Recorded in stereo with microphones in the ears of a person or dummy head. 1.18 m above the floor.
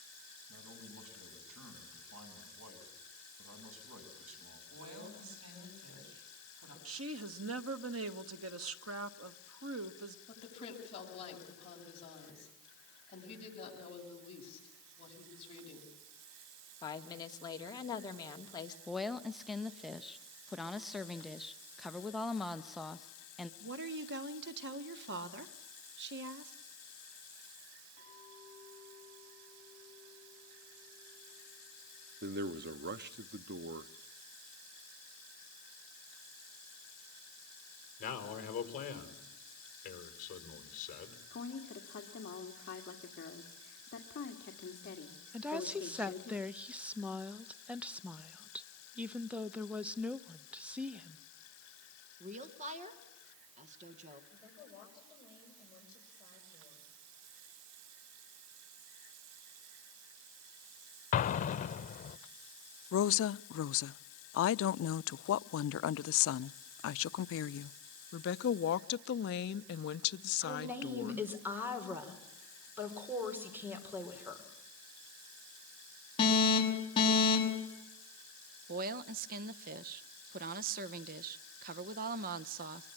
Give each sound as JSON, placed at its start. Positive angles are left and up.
{"t": 0.5, "sound": "a man speaking", "side_deg": -75, "distance_m": 6.5}
{"t": 4.7, "sound": "a woman speaking", "side_deg": -80, "distance_m": 9.5}
{"t": 6.8, "sound": "a woman speaking", "side_deg": -65, "distance_m": 1.4}
{"t": 10.3, "sound": "a woman speaking", "side_deg": 30, "distance_m": 8.5}
{"t": 16.8, "sound": "a woman speaking", "side_deg": 20, "distance_m": 2.0}
{"t": 18.9, "sound": "a woman speaking", "side_deg": -5, "distance_m": 0.8}
{"t": 23.6, "sound": "a woman speaking", "side_deg": -60, "distance_m": 1.5}
{"t": 28.0, "sound": "a clink", "side_deg": -80, "distance_m": 8.0}
{"t": 32.2, "sound": "a man speaking", "side_deg": -50, "distance_m": 0.8}
{"t": 38.0, "sound": "a man speaking", "side_deg": 40, "distance_m": 5.0}
{"t": 41.3, "sound": "a woman speaking", "side_deg": 50, "distance_m": 2.0}
{"t": 45.3, "sound": "a woman speaking", "side_deg": -10, "distance_m": 0.9}
{"t": 52.2, "sound": "a woman speaking", "side_deg": -40, "distance_m": 1.4}
{"t": 54.3, "sound": "a woman speaking", "side_deg": 20, "distance_m": 6.0}
{"t": 61.1, "sound": "an explosion", "side_deg": 45, "distance_m": 0.7}
{"t": 62.9, "sound": "a woman speaking", "side_deg": 65, "distance_m": 0.5}
{"t": 68.1, "sound": "a woman speaking", "side_deg": 55, "distance_m": 0.6}
{"t": 70.4, "sound": "a woman speaking", "side_deg": -15, "distance_m": 4.0}
{"t": 76.2, "sound": "an alarm", "side_deg": 25, "distance_m": 5.5}
{"t": 78.7, "sound": "a woman speaking", "side_deg": -50, "distance_m": 0.7}